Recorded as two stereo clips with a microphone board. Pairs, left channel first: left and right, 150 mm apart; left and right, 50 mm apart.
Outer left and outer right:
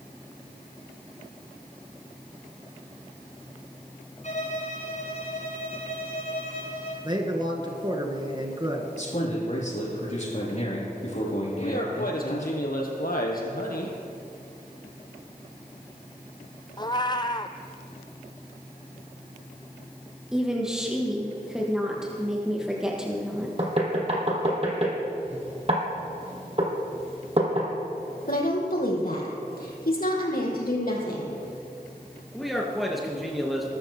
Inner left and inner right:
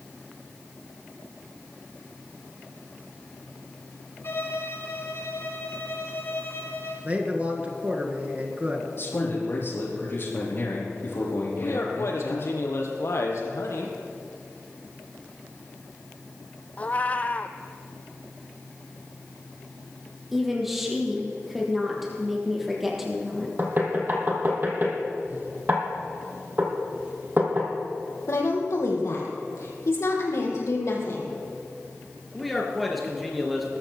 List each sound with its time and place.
4.2 s a violin: 45° left (ahead or behind), 3.5 m
7.0 s a man speaking: 30° right (ahead or behind), 1.9 m
9.0 s a man speaking: 50° left (ahead or behind), 5 m
11.6 s a man speaking: 65° left (ahead or behind), 3 m
16.8 s a cat meowing: 30° left (ahead or behind), 0.5 m
20.3 s a woman speaking: 5° right (ahead or behind), 3.5 m
23.6 s knocking: 40° right (ahead or behind), 2.5 m
28.3 s a woman speaking: 65° left (ahead or behind), 3.5 m
32.3 s a man speaking: centre (ahead or behind), 2.5 m